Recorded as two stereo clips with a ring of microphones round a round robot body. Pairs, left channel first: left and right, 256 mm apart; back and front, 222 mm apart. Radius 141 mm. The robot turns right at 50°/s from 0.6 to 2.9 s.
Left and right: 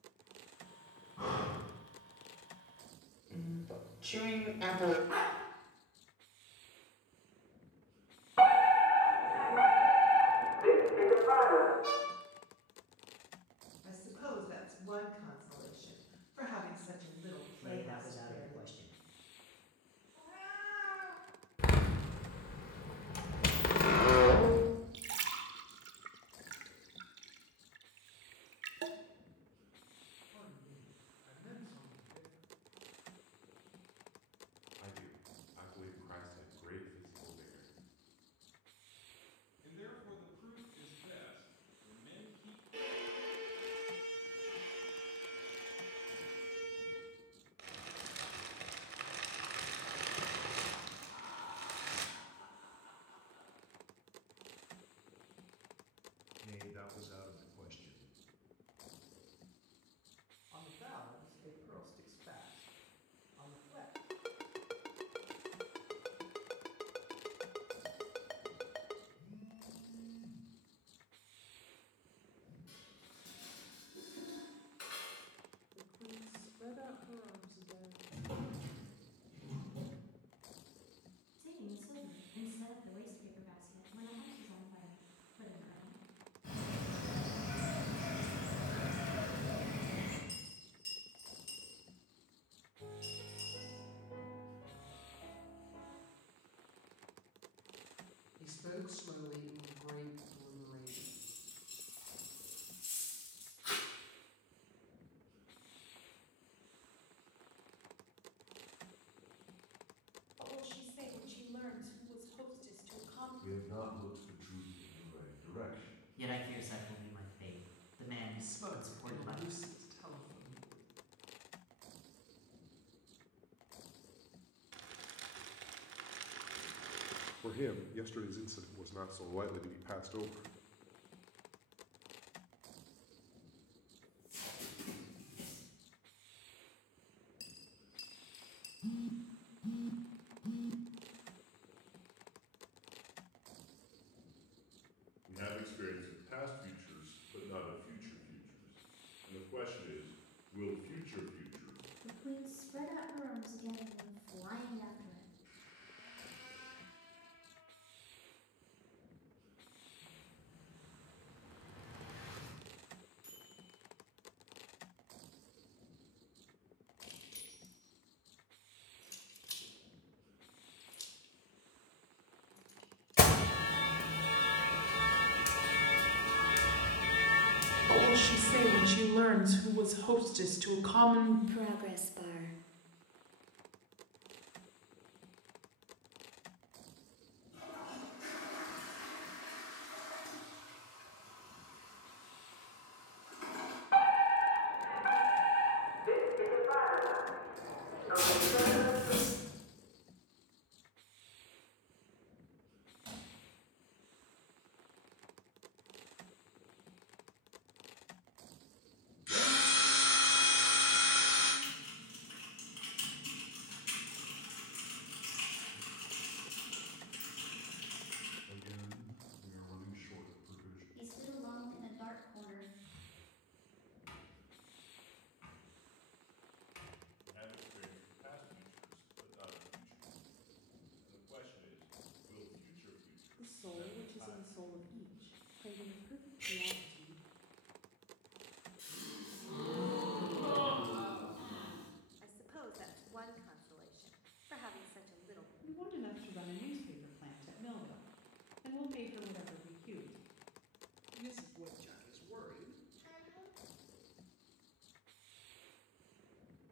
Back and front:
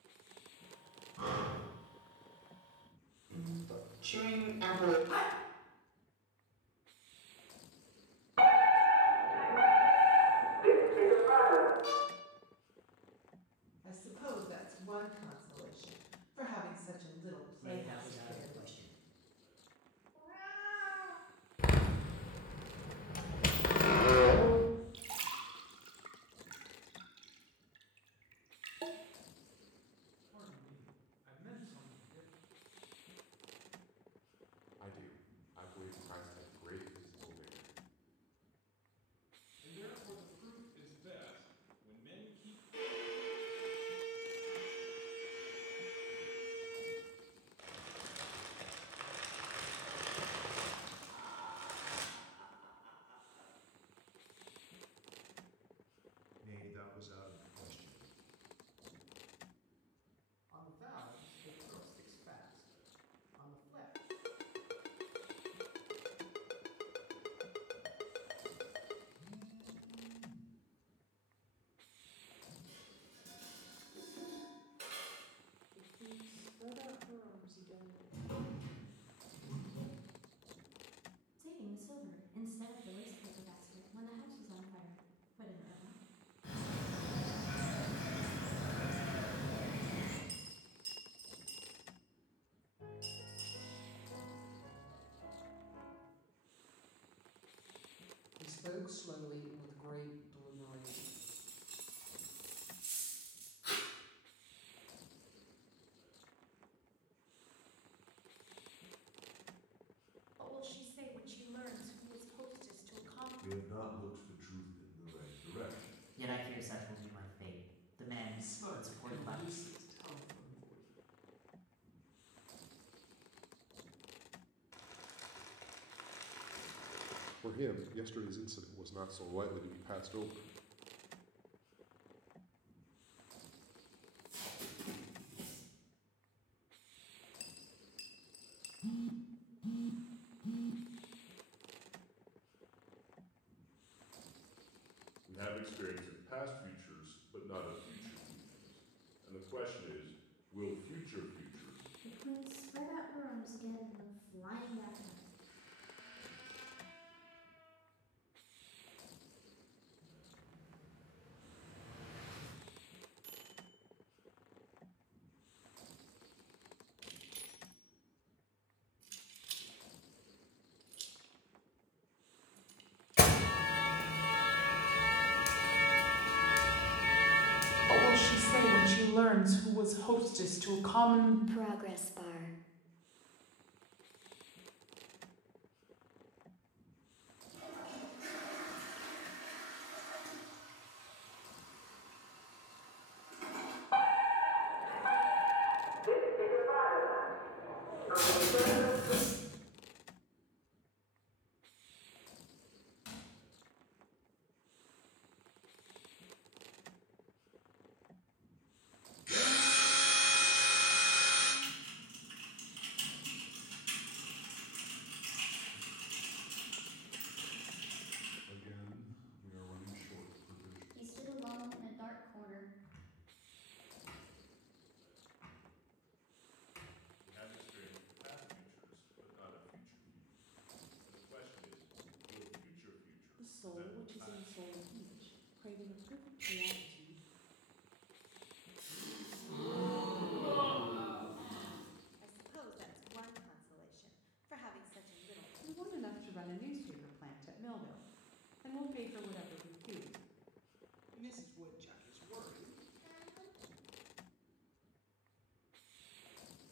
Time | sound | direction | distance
1.2 | breathing | 10° left | 3 m
3.3 | chewing | straight ahead | 1.0 m
5.1 | a dog barking | 175° right | 2.0 m
8.4 | a fire alarm | 10° left | 3 m
11.8 | a violin | 175° left | 3.5 m
13.8 | a woman speaking | 115° left | 4.5 m
17.6 | a man speaking | 20° left | 1.1 m
20.1 | a cat meowing | 100° left | 3 m
21.6 | a door slam | 135° left | 1.0 m
24.9 | a splash | 60° right | 0.7 m
30.3 | a man speaking | 55° left | 3.5 m
34.8 | a man speaking | 130° left | 1.8 m
39.6 | a man speaking | 75° left | 5 m
42.7 | a violin | 150° right | 4 m
47.6 | crumpling | 75° right | 0.9 m
51.1 | laughter | 45° left | 1.4 m
56.4 | a man speaking | 5° left | 2.0 m
60.5 | a man speaking | 15° right | 1.3 m
64.0 | a ringtone | straight behind | 0.6 m
69.2 | a phone buzzing | 125° left | 5.5 m
72.7 | dishes clattering | 60° left | 3 m
75.8 | a woman speaking | 20° right | 1.2 m
78.1 | a drawer | 160° right | 3 m
81.4 | a woman speaking | 75° left | 4.5 m
86.4 | a bird | 150° left | 1.9 m
90.3 | a dropped coin | 70° left | 4 m
92.8 | a piano | 165° left | 4 m
98.4 | a woman speaking | 110° left | 2.5 m
100.9 | a dropped coin | 45° left | 3.5 m
103.6 | tape being pulled | 135° left | 3 m
110.4 | a woman speaking | 30° left | 2 m
113.4 | a man speaking | 160° left | 3 m
116.2 | a man speaking | 75° left | 3 m
118.3 | a woman speaking | 165° right | 2.5 m
124.7 | crumpling | 105° right | 0.6 m
127.4 | a man speaking | 25° left | 0.8 m
134.0 | tape being pulled | 70° left | 4.5 m
137.4 | a dropped coin | 165° left | 0.7 m
138.8 | a phone buzzing | 140° left | 0.7 m
145.3 | a man speaking | 120° left | 1.7 m
152.0 | a woman speaking | 165° left | 4 m
155.4 | a squeak | 110° left | 4.5 m
160.0 | an explosion | 140° left | 5 m
163.2 | a microwave | 30° left | 3 m
167.0 | keys jangling | 15° left | 0.8 m
173.2 | an alarm | 140° left | 1.4 m
177.9 | a woman speaking | 105° right | 1.2 m
181.5 | a woman speaking | 95° right | 0.9 m
187.5 | a toilet flushing | 60° left | 3.5 m
193.9 | a fire alarm | 120° left | 3 m
198.2 | tape being pulled | 150° left | 3 m
203.1 | a gunshot | 160° right | 0.8 m
209.3 | a drill | 130° left | 3.5 m
211.6 | typing on a keyboard | 65° left | 4.5 m
218.5 | a man speaking | 140° left | 2.5 m
220.9 | a woman speaking | 75° left | 3 m
222.8 | a cupboard door | 105° left | 1.9 m
227.2 | a man speaking | 155° left | 2.5 m
233.4 | a woman speaking | 20° left | 1.0 m
236.4 | cutlery clinking | 5° left | 0.7 m
238.8 | a gasp | 130° left | 3 m
242.2 | a woman speaking | 170° right | 1.3 m
245.6 | a woman speaking | 115° left | 1.2 m
251.1 | a woman speaking | 40° right | 1.4 m
252.9 | a child speaking | 105° left | 4.5 m